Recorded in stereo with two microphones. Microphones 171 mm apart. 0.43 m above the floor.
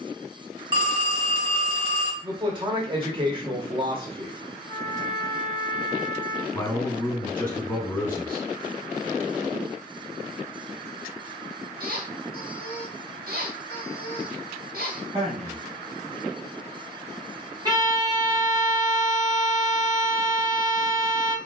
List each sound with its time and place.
0.7 s a phone ringing: 30° right (ahead or behind), 1.1 m
2.2 s a man speaking: 30° right (ahead or behind), 0.9 m
4.7 s a trumpet: 25° left (ahead or behind), 1.4 m
6.5 s a man speaking: 15° left (ahead or behind), 1.7 m
11.8 s a squeak: 70° right (ahead or behind), 0.7 m
15.1 s a man speaking: 35° right (ahead or behind), 1.6 m
17.6 s a violin: 25° right (ahead or behind), 1.0 m